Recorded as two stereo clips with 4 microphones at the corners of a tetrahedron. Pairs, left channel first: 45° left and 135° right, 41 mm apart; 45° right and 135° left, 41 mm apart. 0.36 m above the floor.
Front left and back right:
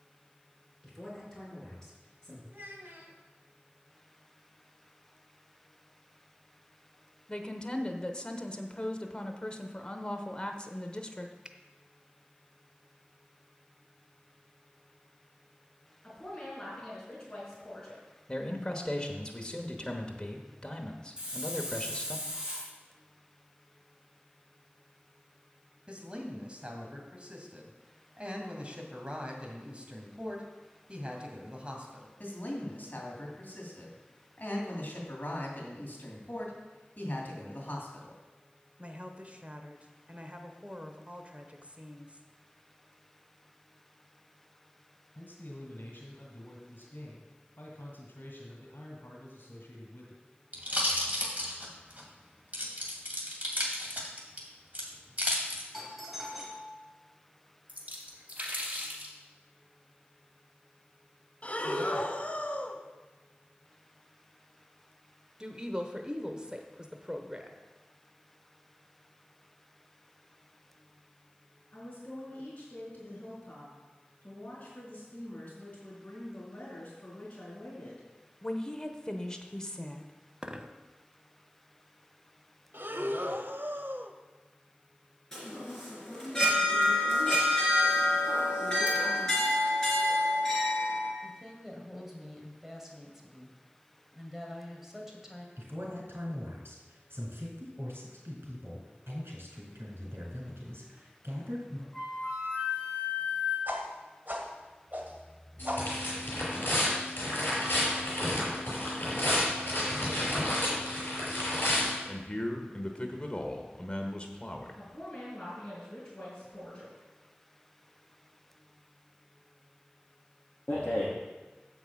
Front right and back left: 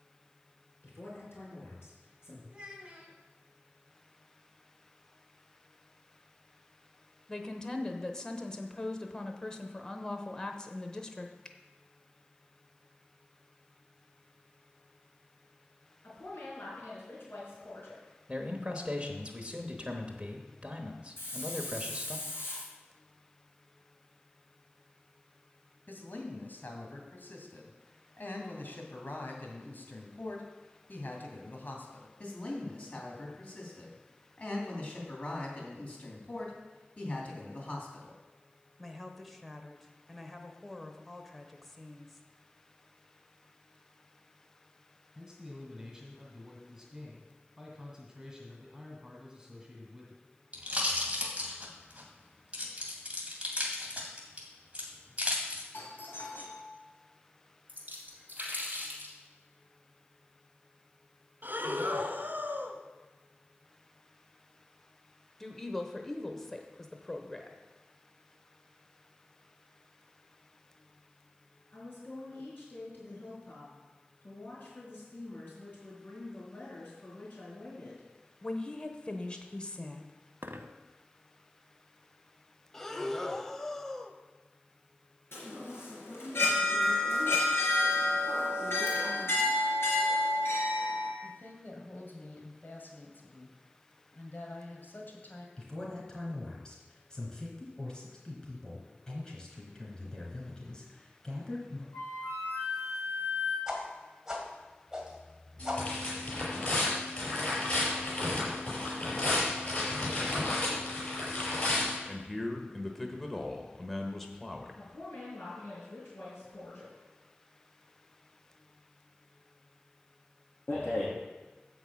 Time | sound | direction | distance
0.8 | a man speaking | 40° right | 4.5 m
2.5 | a child speaking | 165° right | 2 m
7.3 | a woman speaking | straight ahead | 0.8 m
11.4 | a finger snap | 90° right | 0.7 m
16.0 | a woman speaking | 25° right | 4 m
18.3 | a man speaking | 100° left | 1.0 m
21.2 | a hiss | 65° right | 3.5 m
25.9 | a man speaking | 80° right | 2 m
32.2 | a man speaking | straight ahead | 2.5 m
38.8 | a woman speaking | 135° right | 1.1 m
45.1 | a man speaking | 55° left | 1.6 m
50.5 | a pop | 175° right | 2.5 m
55.7 | a doorbell | 50° right | 2.5 m
57.7 | a splash | straight behind | 3 m
61.4 | breathing | 100° left | 1.1 m
65.4 | a woman speaking | 115° right | 0.9 m
71.7 | a woman speaking | 10° right | 4.5 m
78.4 | a woman speaking | 15° right | 0.9 m
80.4 | a dropped coin | 155° left | 0.6 m
82.7 | breathing | 125° right | 0.7 m
85.3 | a chime | 35° right | 4 m
91.2 | a woman speaking | 60° right | 1.9 m
95.6 | a man speaking | 120° right | 4 m
101.9 | a flute | 30° right | 4 m
103.7 | a whoosh | 155° right | 1.8 m
105.6 | tearing paper | straight ahead | 5.5 m
112.0 | a man speaking | 25° left | 1.2 m
114.8 | a woman speaking | 20° right | 5.5 m
120.7 | a rattle | 15° right | 5 m